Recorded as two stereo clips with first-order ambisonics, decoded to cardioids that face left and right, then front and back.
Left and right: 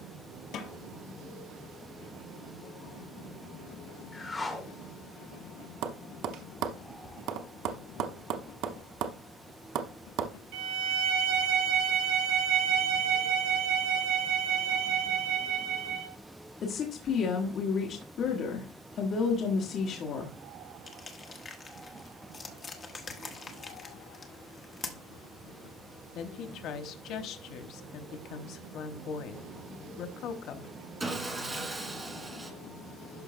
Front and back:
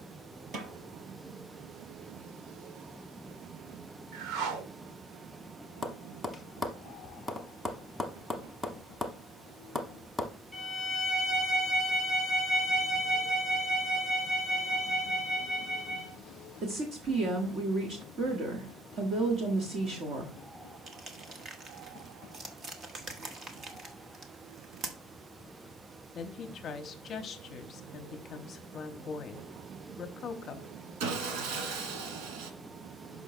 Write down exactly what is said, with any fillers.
At six p m we reached Burdur, a village on the seashore. Then he tries gestures and becomes flamboyant. Rococo.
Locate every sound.
0.5 s a snare drum: 135° left, 1.3 m
4.1 s a whoosh: 170° left, 1.0 m
5.8 s tapping: 85° right, 0.8 m
10.5 s a violin: 90° right, 6 m
16.6 s a woman speaking: 135° left, 1.3 m
20.9 s crushing: 140° left, 1.0 m
26.1 s a woman speaking: 55° left, 0.8 m
31.0 s sawing: 170° right, 1.4 m